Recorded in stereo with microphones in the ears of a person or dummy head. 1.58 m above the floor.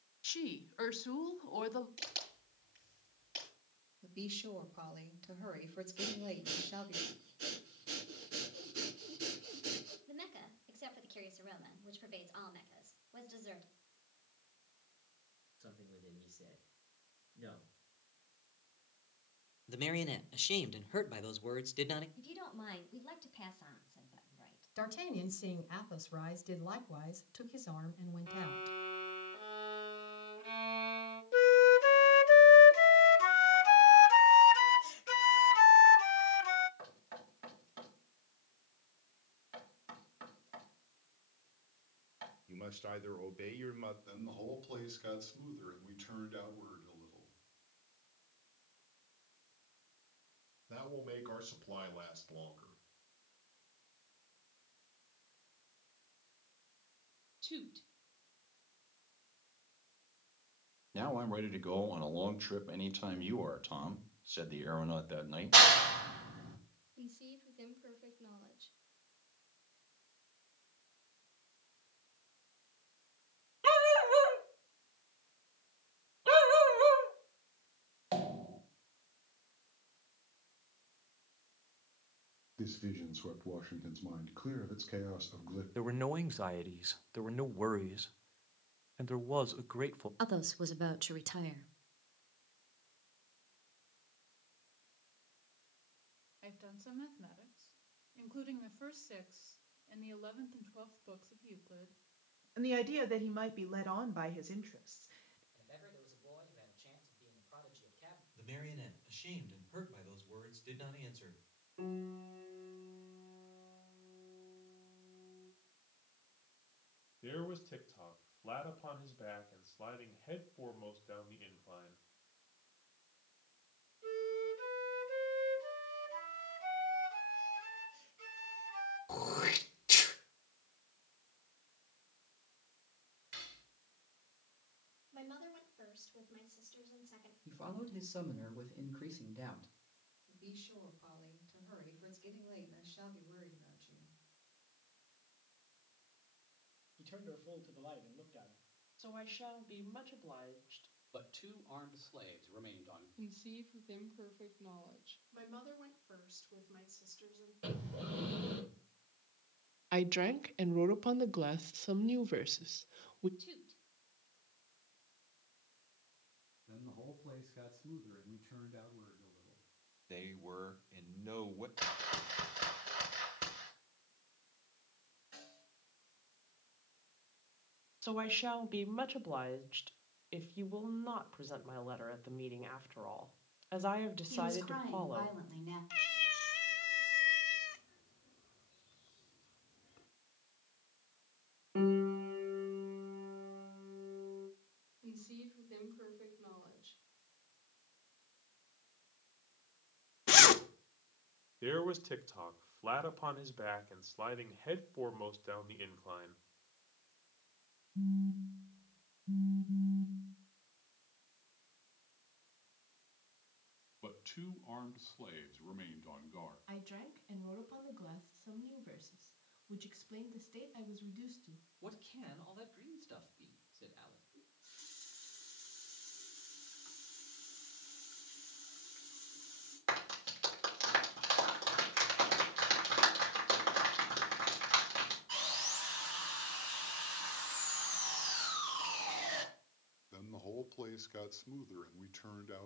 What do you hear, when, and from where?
0.2 s a woman speaking: 70° left (ahead or behind), 1.0 m
2.0 s a crack: 75° right (ahead or behind), 8 m
4.0 s a woman speaking: 50° right (ahead or behind), 2.5 m
6.0 s breathing: 80° right, 1.3 m
10.1 s a woman speaking: 60° right (ahead or behind), 2.5 m
15.6 s a man speaking: 60° right (ahead or behind), 3 m
19.7 s a man speaking: 40° left (ahead or behind), 0.8 m
22.2 s a woman speaking: 10° left (ahead or behind), 1.9 m
24.8 s a woman speaking: 60° left (ahead or behind), 1.1 m
28.3 s a violin: 30° right (ahead or behind), 2 m
31.3 s a flute: 70° left (ahead or behind), 0.6 m
36.8 s knocking: 60° right (ahead or behind), 3.5 m
42.5 s a man speaking: 40° right (ahead or behind), 0.9 m
44.0 s a man speaking: 75° right (ahead or behind), 5 m
50.7 s a man speaking: 65° right (ahead or behind), 1.9 m
57.4 s a woman speaking: 30° right (ahead or behind), 3.5 m
60.9 s a man speaking: 15° right (ahead or behind), 1.2 m
65.5 s a clap: 65° right (ahead or behind), 2.5 m
67.0 s a woman speaking: 55° right (ahead or behind), 1.5 m
73.6 s a dog barking: 30° right (ahead or behind), 1.7 m
78.1 s a pop: 40° right (ahead or behind), 1.1 m
82.6 s a man speaking: 15° right (ahead or behind), 1.2 m
85.8 s a man speaking: 10° right (ahead or behind), 0.6 m
90.2 s a woman speaking: 65° right (ahead or behind), 0.6 m
96.4 s a woman speaking: 45° right (ahead or behind), 1.0 m
102.6 s a woman speaking: 50° right (ahead or behind), 0.7 m
105.5 s a man speaking: 65° right (ahead or behind), 6 m
108.3 s a man speaking: 50° right (ahead or behind), 5 m
111.8 s a piano: 70° right (ahead or behind), 3 m
117.2 s a man speaking: 15° left (ahead or behind), 1.5 m
124.0 s a flute: 65° right (ahead or behind), 4 m
129.1 s throat clearing: 20° left (ahead or behind), 1.2 m
133.3 s cutlery clinking: 65° right (ahead or behind), 3.5 m
135.1 s a woman speaking: 55° right (ahead or behind), 4 m
137.4 s a man speaking: 20° right (ahead or behind), 1.6 m
140.3 s a woman speaking: 75° right (ahead or behind), 7 m
147.0 s a man speaking: 35° right (ahead or behind), 2.5 m
149.0 s a woman speaking: 20° right (ahead or behind), 2.5 m
151.1 s a man speaking: 25° right (ahead or behind), 3 m
153.2 s a woman speaking: 30° right (ahead or behind), 1.8 m
155.3 s a woman speaking: 80° right, 2 m
157.6 s breathing: 70° right (ahead or behind), 6.5 m
159.9 s a woman speaking: 50° right (ahead or behind), 0.6 m
163.4 s a woman speaking: 10° right (ahead or behind), 2.5 m
166.7 s a man speaking: 55° right (ahead or behind), 1.7 m
170.1 s a man speaking: 20° right (ahead or behind), 1.2 m
171.8 s a whoosh: 35° right (ahead or behind), 1.6 m
175.3 s a snare drum: 80° right, 7 m
178.0 s a woman speaking: 10° right (ahead or behind), 1.3 m
184.3 s a woman speaking: 70° right (ahead or behind), 4 m
185.9 s a cat meowing: 40° left (ahead or behind), 1.3 m
191.8 s a piano: 60° right (ahead or behind), 1.6 m
195.0 s a woman speaking: 75° right (ahead or behind), 4 m
200.3 s a zipper: 45° left (ahead or behind), 0.7 m
201.6 s a man speaking: 20° right (ahead or behind), 1.0 m
207.9 s a phone buzzing: 45° right (ahead or behind), 1.1 m
214.0 s a man speaking: 15° left (ahead or behind), 1.7 m
216.7 s a woman speaking: 60° right (ahead or behind), 2 m
221.8 s a man speaking: 80° right, 3 m
224.3 s a running tap: 70° right (ahead or behind), 5.5 m
229.9 s a clap: 70° right (ahead or behind), 3.5 m
235.3 s sawing: 70° right (ahead or behind), 6 m
240.1 s a man speaking: 20° left (ahead or behind), 0.9 m